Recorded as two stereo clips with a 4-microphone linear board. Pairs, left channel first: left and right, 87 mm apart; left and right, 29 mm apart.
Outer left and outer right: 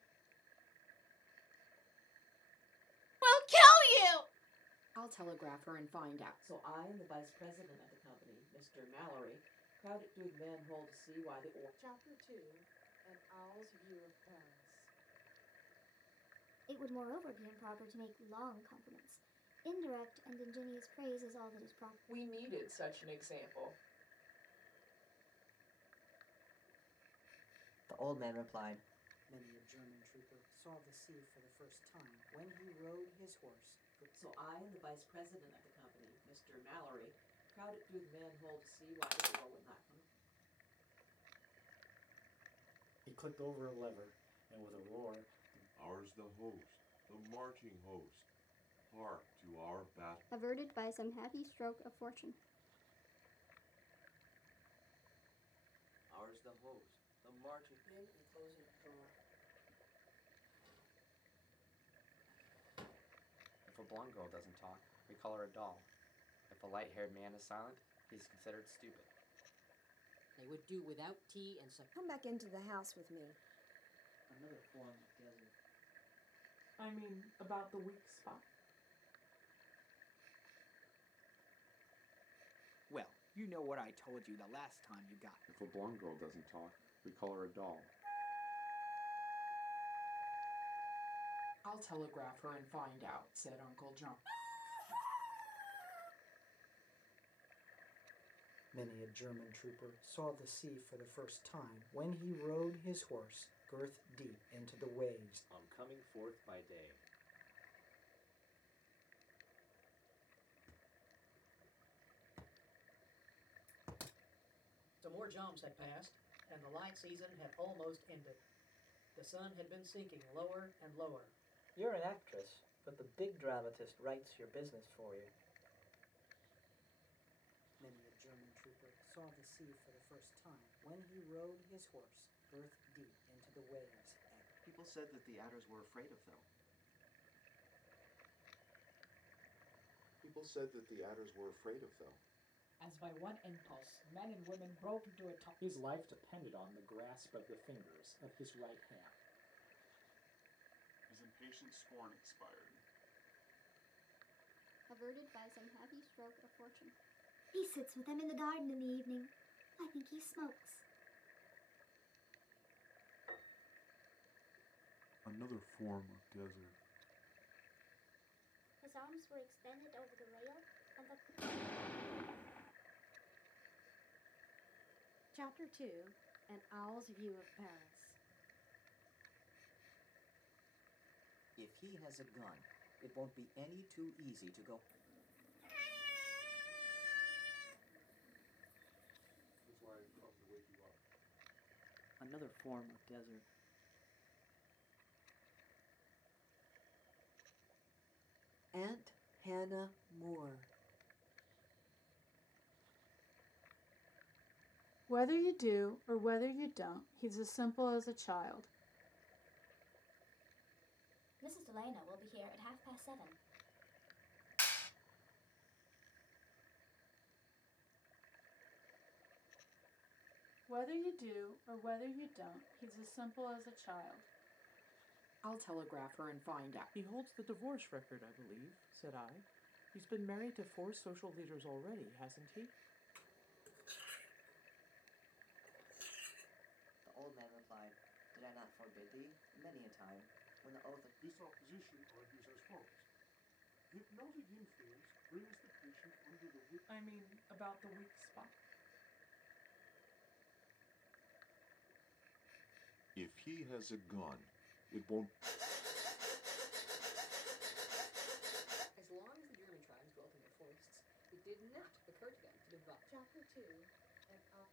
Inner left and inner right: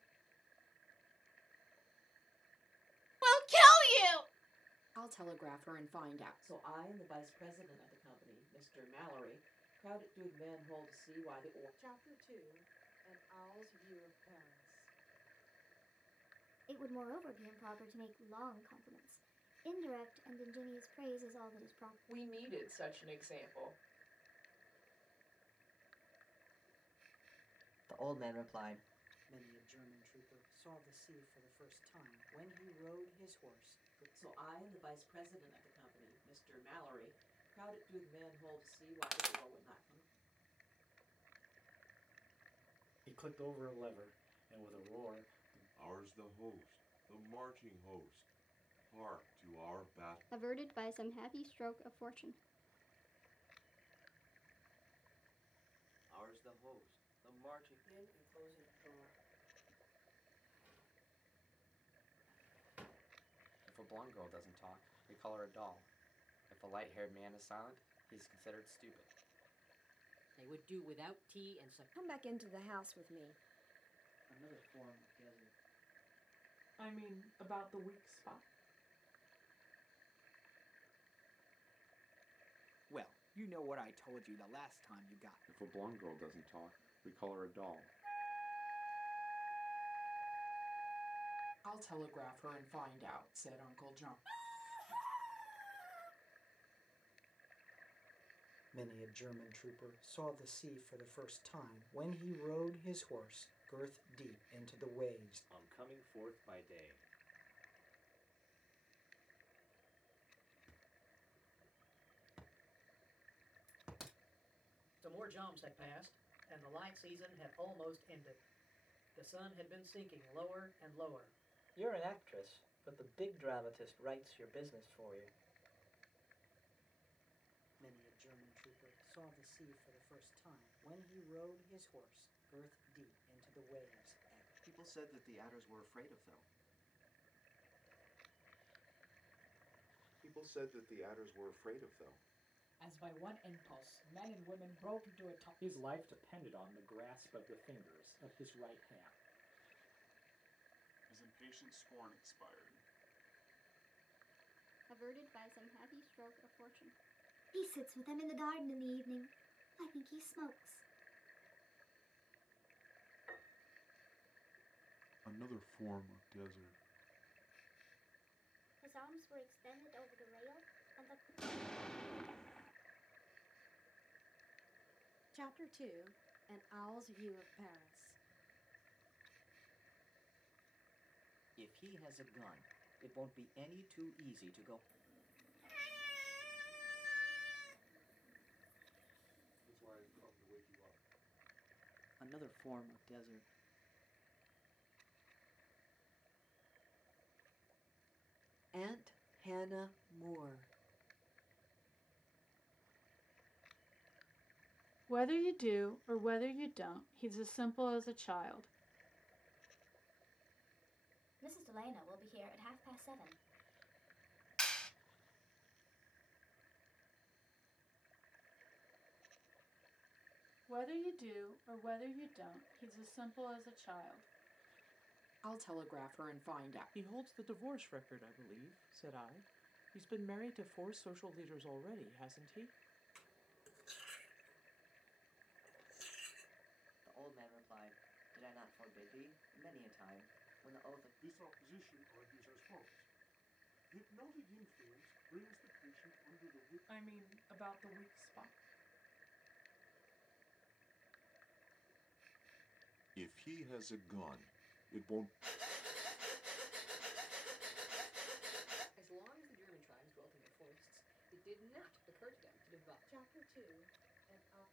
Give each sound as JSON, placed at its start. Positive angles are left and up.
{"t": 3.2, "sound": "a shout", "side_deg": -20, "distance_m": 0.6}
{"t": 5.0, "sound": "a woman speaking", "side_deg": -15, "distance_m": 1.1}
{"t": 6.4, "sound": "a woman speaking", "side_deg": -25, "distance_m": 2.0}
{"t": 11.8, "sound": "a woman speaking", "side_deg": -45, "distance_m": 2.5}
{"t": 16.7, "sound": "a woman speaking", "side_deg": -50, "distance_m": 1.4}
{"t": 22.1, "sound": "a woman speaking", "side_deg": -45, "distance_m": 3.0}
{"t": 27.9, "sound": "a man speaking", "side_deg": -30, "distance_m": 1.2}
{"t": 29.3, "sound": "a man speaking", "side_deg": -35, "distance_m": 2.0}
{"t": 34.1, "sound": "a woman speaking", "side_deg": -20, "distance_m": 3.5}
{"t": 39.0, "sound": "a pop", "side_deg": -15, "distance_m": 1.0}
{"t": 43.1, "sound": "a man speaking", "side_deg": -50, "distance_m": 1.5}
{"t": 45.8, "sound": "a man speaking", "side_deg": -15, "distance_m": 4.0}
{"t": 50.3, "sound": "a woman speaking", "side_deg": 35, "distance_m": 0.5}
{"t": 56.1, "sound": "a man speaking", "side_deg": -55, "distance_m": 1.9}
{"t": 57.9, "sound": "a drawer", "side_deg": -65, "distance_m": 1.9}
{"t": 63.7, "sound": "a man speaking", "side_deg": 10, "distance_m": 1.1}
{"t": 70.4, "sound": "a man speaking", "side_deg": -55, "distance_m": 1.0}
{"t": 72.0, "sound": "a woman speaking", "side_deg": -40, "distance_m": 0.6}
{"t": 74.3, "sound": "a man speaking", "side_deg": -40, "distance_m": 2.0}
{"t": 76.8, "sound": "a woman speaking", "side_deg": -25, "distance_m": 1.6}
{"t": 82.9, "sound": "a man speaking", "side_deg": 0, "distance_m": 0.5}
{"t": 85.5, "sound": "a man speaking", "side_deg": -40, "distance_m": 0.7}
{"t": 88.0, "sound": "a flute", "side_deg": -35, "distance_m": 0.9}
{"t": 91.6, "sound": "a woman speaking", "side_deg": -10, "distance_m": 1.6}
{"t": 94.2, "sound": "laughter", "side_deg": -25, "distance_m": 4.5}
{"t": 98.7, "sound": "a man speaking", "side_deg": 20, "distance_m": 1.0}
{"t": 105.5, "sound": "a man speaking", "side_deg": -45, "distance_m": 2.0}
{"t": 110.7, "sound": "a thud", "side_deg": -30, "distance_m": 1.2}
{"t": 113.7, "sound": "a crack", "side_deg": -20, "distance_m": 3.0}
{"t": 115.0, "sound": "a man speaking", "side_deg": -65, "distance_m": 1.6}
{"t": 121.8, "sound": "a man speaking", "side_deg": -30, "distance_m": 2.5}
{"t": 127.8, "sound": "a man speaking", "side_deg": -30, "distance_m": 1.6}
{"t": 134.7, "sound": "a man speaking", "side_deg": -10, "distance_m": 2.0}
{"t": 140.2, "sound": "a man speaking", "side_deg": -65, "distance_m": 1.3}
{"t": 142.8, "sound": "a man speaking", "side_deg": -15, "distance_m": 4.0}
{"t": 145.6, "sound": "a man speaking", "side_deg": -60, "distance_m": 1.0}
{"t": 151.1, "sound": "a man speaking", "side_deg": -15, "distance_m": 2.5}
{"t": 154.9, "sound": "a woman speaking", "side_deg": -50, "distance_m": 1.1}
{"t": 157.5, "sound": "a woman speaking", "side_deg": -15, "distance_m": 3.0}
{"t": 163.3, "sound": "a piano", "side_deg": -50, "distance_m": 2.5}
{"t": 165.2, "sound": "a man speaking", "side_deg": 25, "distance_m": 0.7}
{"t": 168.8, "sound": "a woman speaking", "side_deg": -55, "distance_m": 1.7}
{"t": 171.3, "sound": "an explosion", "side_deg": 20, "distance_m": 0.6}
{"t": 175.3, "sound": "a woman speaking", "side_deg": -15, "distance_m": 1.0}
{"t": 181.6, "sound": "a man speaking", "side_deg": -40, "distance_m": 1.2}
{"t": 184.9, "sound": "a cat meowing", "side_deg": -15, "distance_m": 3.5}
{"t": 189.6, "sound": "a man speaking", "side_deg": -25, "distance_m": 5.0}
{"t": 192.2, "sound": "a man speaking", "side_deg": 20, "distance_m": 0.6}
{"t": 198.7, "sound": "a woman speaking", "side_deg": -35, "distance_m": 1.4}
{"t": 205.1, "sound": "a woman speaking", "side_deg": 40, "distance_m": 0.6}
{"t": 211.4, "sound": "a woman speaking", "side_deg": -55, "distance_m": 2.5}
{"t": 214.6, "sound": "a clap", "side_deg": 25, "distance_m": 0.9}
{"t": 220.7, "sound": "a woman speaking", "side_deg": -30, "distance_m": 3.0}
{"t": 225.4, "sound": "a woman speaking", "side_deg": -20, "distance_m": 0.9}
{"t": 226.9, "sound": "a woman speaking", "side_deg": -25, "distance_m": 0.7}
{"t": 233.2, "sound": "cutlery clinking", "side_deg": -15, "distance_m": 1.5}
{"t": 237.1, "sound": "a man speaking", "side_deg": -45, "distance_m": 1.6}
{"t": 241.2, "sound": "a man speaking", "side_deg": -30, "distance_m": 5.5}
{"t": 246.9, "sound": "a woman speaking", "side_deg": -15, "distance_m": 4.0}
{"t": 253.2, "sound": "a man speaking", "side_deg": 15, "distance_m": 0.6}
{"t": 255.4, "sound": "breathing", "side_deg": -40, "distance_m": 1.9}
{"t": 259.0, "sound": "a man speaking", "side_deg": -35, "distance_m": 1.9}
{"t": 263.1, "sound": "a woman speaking", "side_deg": -35, "distance_m": 4.5}